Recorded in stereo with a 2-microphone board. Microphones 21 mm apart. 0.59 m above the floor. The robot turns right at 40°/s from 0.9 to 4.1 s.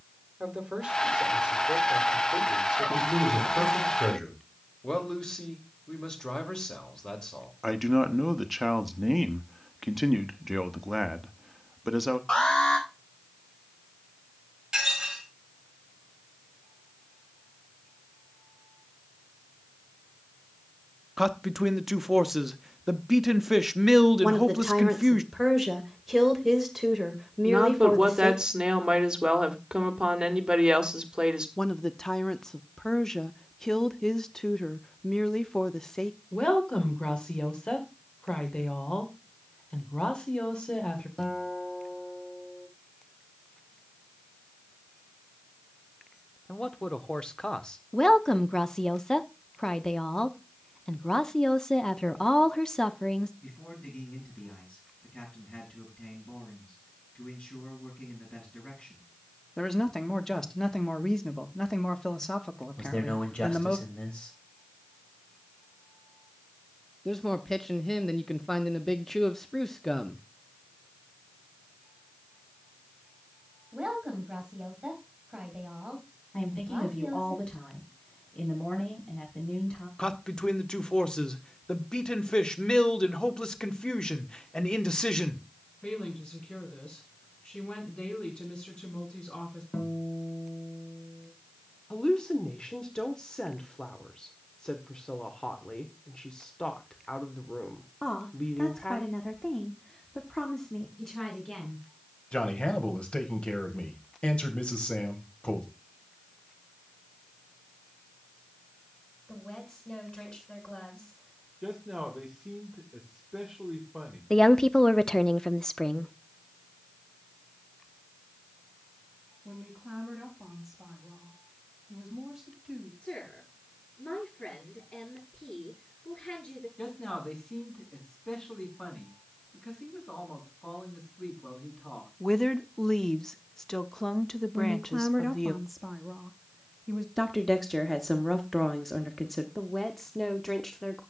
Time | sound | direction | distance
0.4 | a man speaking | 95° right | 2.0 m
2.9 | a man speaking | straight ahead | 3 m
4.8 | a man speaking | 45° left (ahead or behind) | 3 m
7.6 | a man speaking | centre (ahead or behind) | 0.8 m
12.3 | an alarm | 60° left (ahead or behind) | 5 m
14.7 | dishes clattering | 40° right (ahead or behind) | 5.5 m
21.2 | a man speaking | 10° right (ahead or behind) | 0.7 m
24.2 | a woman speaking | 10° right (ahead or behind) | 2 m
27.4 | a woman speaking | 40° right (ahead or behind) | 1.6 m
31.6 | a woman speaking | 30° left (ahead or behind) | 0.7 m
36.3 | a woman speaking | 65° left (ahead or behind) | 2.5 m
41.2 | a guitar | 20° left (ahead or behind) | 1.0 m
46.5 | a man speaking | 45° left (ahead or behind) | 1.1 m
47.9 | a woman speaking | 35° left (ahead or behind) | 0.9 m
53.4 | a man speaking | 85° left | 8.5 m
59.6 | a man speaking | 30° left (ahead or behind) | 1.3 m
62.8 | a man speaking | 70° left (ahead or behind) | 3 m
67.0 | a man speaking | 20° left (ahead or behind) | 0.8 m
73.7 | a woman speaking | 45° right (ahead or behind) | 3 m
76.3 | a woman speaking | 55° left (ahead or behind) | 6 m
80.0 | a man speaking | 45° left (ahead or behind) | 1.4 m
85.8 | a woman speaking | 80° left | 7 m
89.7 | a guitar | 75° left (ahead or behind) | 2.5 m
91.9 | a woman speaking | 40° left (ahead or behind) | 1.5 m
98.0 | a woman speaking | 30° left (ahead or behind) | 1.4 m
101.0 | a woman speaking | 25° left (ahead or behind) | 6 m
102.3 | a man speaking | 75° left (ahead or behind) | 2.5 m
109.3 | a woman speaking | 65° left (ahead or behind) | 7 m
111.6 | a man speaking | 10° right (ahead or behind) | 2 m
114.3 | a woman speaking | 35° left (ahead or behind) | 0.7 m
119.5 | a woman speaking | 15° right (ahead or behind) | 4.5 m
123.0 | a woman speaking | 85° left | 8.5 m
126.8 | a man speaking | 60° left (ahead or behind) | 6 m
132.2 | a woman speaking | 30° left (ahead or behind) | 0.9 m
134.5 | a woman speaking | centre (ahead or behind) | 1.0 m
137.2 | a woman speaking | 10° left (ahead or behind) | 1.0 m
139.6 | a woman speaking | 10° left (ahead or behind) | 0.9 m